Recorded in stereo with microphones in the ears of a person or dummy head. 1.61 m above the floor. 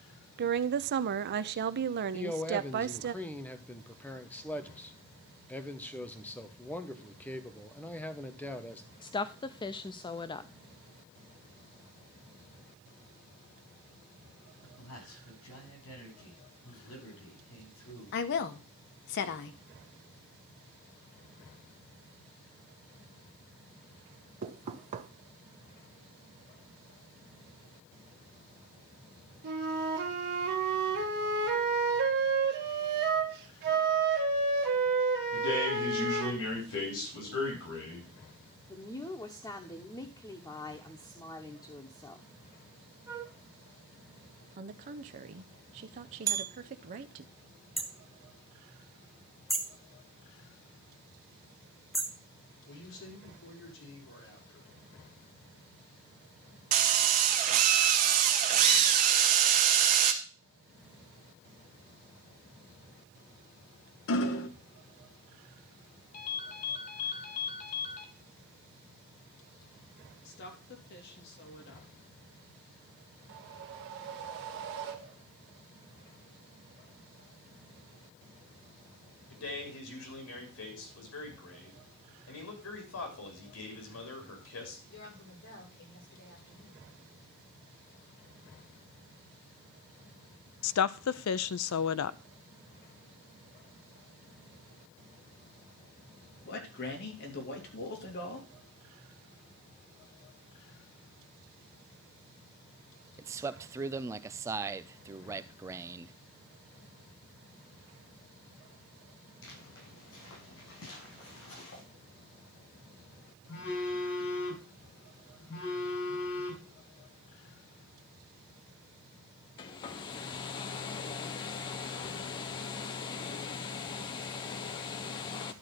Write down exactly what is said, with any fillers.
During the summer, I shall be learning Theo step Evans by step. Theo Evans and Crean have been preparing sledges. Evans shows himself wonderfully capable, and I haven't a doubt as to... Stuff the fish and sew it up. Alas, with giant energy, whose liberty came through. I will, said I. Was very grave. The mule was standing meekly by and smiling to himself. On the contrary, she thought she had a perfect right to... Will you sing before your tea or after? Stuff the fish and sew it up. Today, his usually merry face was very grave, and he looked very thoughtful as he gave his mother her kiss. Your Uncle Miguel came yesterday afternoon. Stuff the fish and sew it up. What, Granny, and the white wolf and all? It swept through them like a scythe through ripe grain.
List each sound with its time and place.
0.4 s a woman speaking: 50° right (ahead or behind), 0.6 m
2.1 s a man speaking: 5° left (ahead or behind), 1.1 m
9.0 s a woman speaking: 20° left (ahead or behind), 0.6 m
14.6 s a man speaking: 80° left, 5.5 m
18.1 s a woman speaking: 55° left (ahead or behind), 0.9 m
24.4 s knocking: 35° right (ahead or behind), 0.7 m
29.4 s a flute: 55° right (ahead or behind), 2.0 m
35.3 s a man speaking: 80° left, 5.5 m
38.7 s a woman speaking: 15° left (ahead or behind), 1.0 m
43.1 s a flute: 15° right (ahead or behind), 2.5 m
44.6 s a woman speaking: 30° right (ahead or behind), 0.5 m
46.3 s a bell: 15° right (ahead or behind), 0.6 m
47.8 s hammering: centre (ahead or behind), 0.8 m
52.7 s a man speaking: 70° left (ahead or behind), 4.5 m
56.7 s a drill: 45° right (ahead or behind), 1.0 m
64.1 s hammering: 65° left (ahead or behind), 1.0 m
66.1 s a ringtone: 45° left (ahead or behind), 1.7 m
70.2 s a woman speaking: 60° left (ahead or behind), 3 m
73.3 s a whoosh: 60° right (ahead or behind), 1.4 m
79.3 s a man speaking: 80° left, 3 m
84.9 s a woman speaking: 65° left (ahead or behind), 9 m
90.6 s a woman speaking: 75° left (ahead or behind), 0.6 m
96.5 s a man speaking: 60° left (ahead or behind), 3 m
103.2 s a man speaking: 15° right (ahead or behind), 0.5 m
109.4 s footsteps: 75° left (ahead or behind), 5.5 m; by 111.8 s 70° left (ahead or behind), 8.5 m
113.5 s a phone buzzing: 70° left (ahead or behind), 5 m
119.6 s a hair dryer: 25° left (ahead or behind), 0.5 m